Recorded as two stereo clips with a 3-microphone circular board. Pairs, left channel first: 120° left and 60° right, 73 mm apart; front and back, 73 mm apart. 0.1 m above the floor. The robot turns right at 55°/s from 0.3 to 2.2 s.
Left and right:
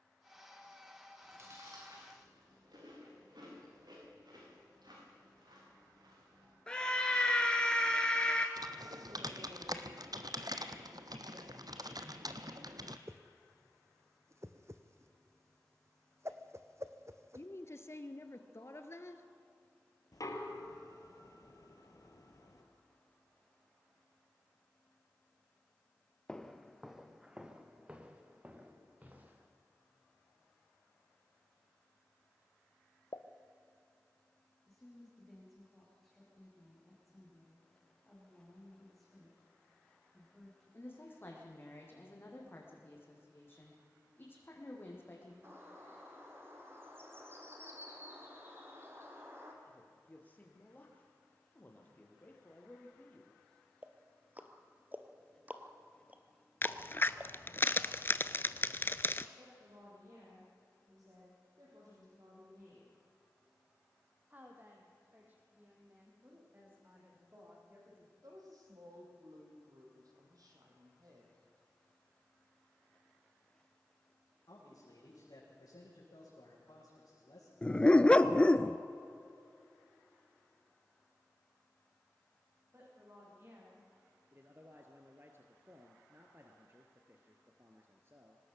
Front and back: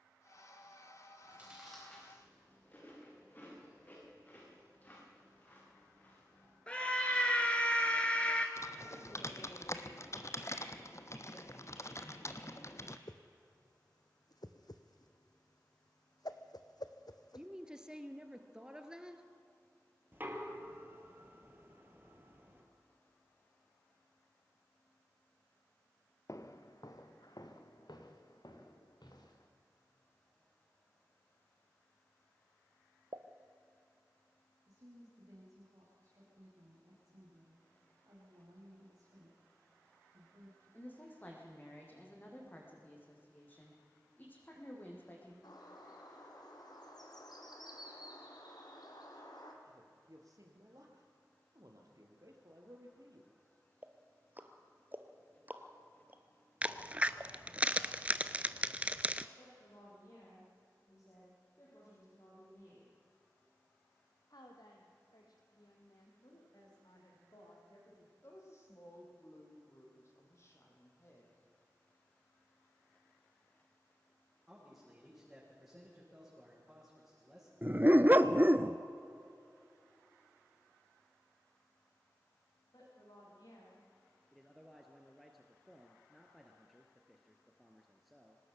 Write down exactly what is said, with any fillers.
You mean to say you never thought of that? As soon as the dancing clock struck midnight that Sunday, a long night was spent. In the sex life in marriage, as in other parts of the association, each partner wins by con- Oh, you've saved my life. I will not be ungrateful. I will repay you. Votre Laudinière, he said, your fortune is lauding me. How then? Urged the young man. Well, as I had thought, there, there was a small blue bruise on his shiny head. Obviously, at each step, the percentage of feldspar and phosphorus is less than... But for Laudinière, it is otherwise when the rites are performed, not by the hunters, the fishers, the farmers, and so,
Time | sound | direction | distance
1.2 | chewing | 120° right | 6.5 m
6.7 | a scream | 55° left | 1.3 m
8.6 | typing on a keyboard | 45° right | 1.0 m
13.1 | a whoosh | 15° right | 1.1 m
17.4 | a woman speaking | 105° left | 1.4 m
20.1 | knocking | 125° left | 2.0 m
26.3 | footsteps | 40° left | 1.3 m
33.1 | a pop | 155° left | 1.4 m
34.7 | a woman speaking | 150° right | 8 m
40.7 | a woman speaking | 60° left | 4.5 m
45.4 | a bird | 5° right | 3 m
49.6 | a man speaking | straight behind | 3 m
53.8 | ticking | 120° right | 1.2 m
56.6 | a crack | 125° left | 0.6 m
59.4 | a woman speaking | 35° right | 5 m
64.3 | a woman speaking | straight ahead | 3.5 m
66.2 | a woman speaking | 5° right | 8 m
68.2 | a woman speaking | 45° right | 4.5 m
74.5 | a man speaking | 95° left | 7 m
77.6 | a dog barking | 175° left | 0.5 m
82.7 | a woman speaking | 10° right | 8 m
84.3 | a man speaking | 90° right | 1.5 m